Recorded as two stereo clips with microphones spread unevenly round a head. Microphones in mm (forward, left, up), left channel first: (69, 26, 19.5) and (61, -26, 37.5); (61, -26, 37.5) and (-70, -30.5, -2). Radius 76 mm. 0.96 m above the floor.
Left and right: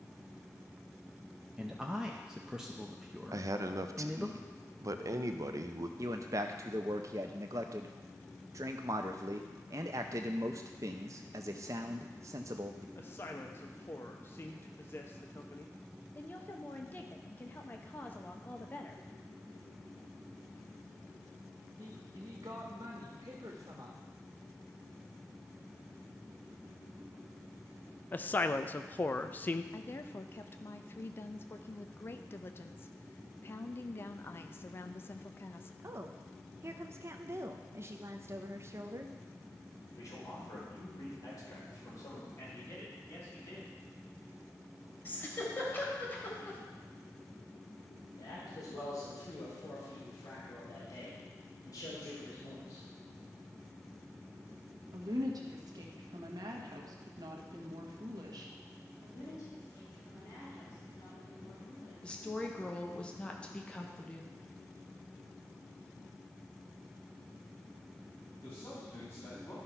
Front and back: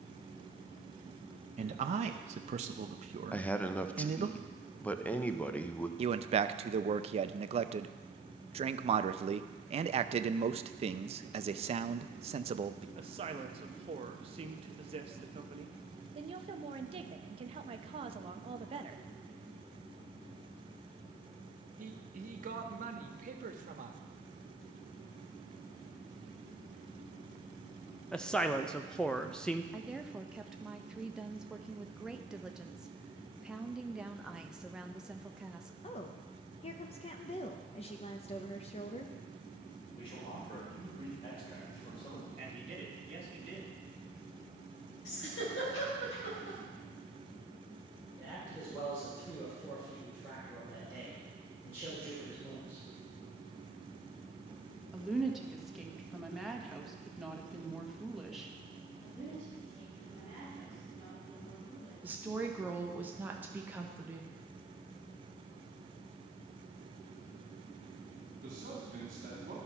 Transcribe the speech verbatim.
And I, said Percival the pure, I had enough to eat, but anybody would... He went back to the work he had neglected, drank moderately, and acted in most things as a sound, sensible... A silence of horror seemed to possess the company. Then you'll feel more indignant and can help my cause along all the better. He, he got money, papers from us. A silence of horror seemed... I therefore kept my three guns working with great diligence, pounding down ice around the central cask. Oh, here comes Captain Bill, and she glanced over her shoulder. We shall offer a few brief extracts from some of them. And he did it. Yes, he did. It acted as well as some three or four feet we fracked of that day, and showed Jupiter's moons. A lunatic escaped from a madhouse could not have been more foolish. A lunatic escaped from a madhouse could not have been more foolish. The story girl was not to be comforted. The substance that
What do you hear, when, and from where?
1.6 s a man speaking: 170° left, 0.5 m
3.3 s a man speaking: 95° right, 0.6 m
6.0 s a man speaking: 150° right, 0.5 m
12.9 s a man speaking: 135° left, 0.7 m
16.1 s a woman speaking: 140° left, 0.7 m
21.8 s a man speaking: 160° right, 1.3 m
28.1 s a man speaking: 100° left, 0.5 m
29.7 s a woman speaking: 105° left, 0.6 m
35.8 s a woman speaking: 50° right, 0.7 m
40.0 s a man speaking: 65° left, 5 m
42.4 s a man speaking: 135° left, 3 m
45.0 s a giggle: 25° left, 3 m
48.2 s a man speaking: 85° left, 3.5 m
54.9 s a woman speaking: 100° right, 1.4 m
59.0 s a woman speaking: 65° left, 5 m
62.0 s a woman speaking: 125° left, 1.0 m
68.4 s a man speaking: 145° left, 2.5 m